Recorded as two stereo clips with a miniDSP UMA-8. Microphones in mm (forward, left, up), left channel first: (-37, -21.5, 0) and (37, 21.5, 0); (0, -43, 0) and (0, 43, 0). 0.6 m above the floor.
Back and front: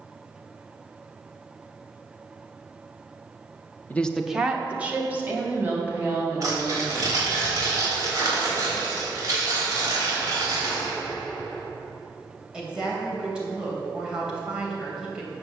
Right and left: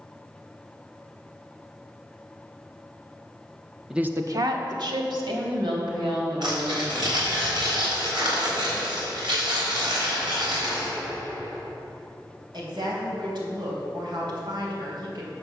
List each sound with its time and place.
3.9 s a woman speaking: 170° left, 0.6 m; by 7.1 s 95° left, 5 m
6.4 s tearing paper: 75° left, 3.5 m
12.5 s a woman speaking: 110° left, 3 m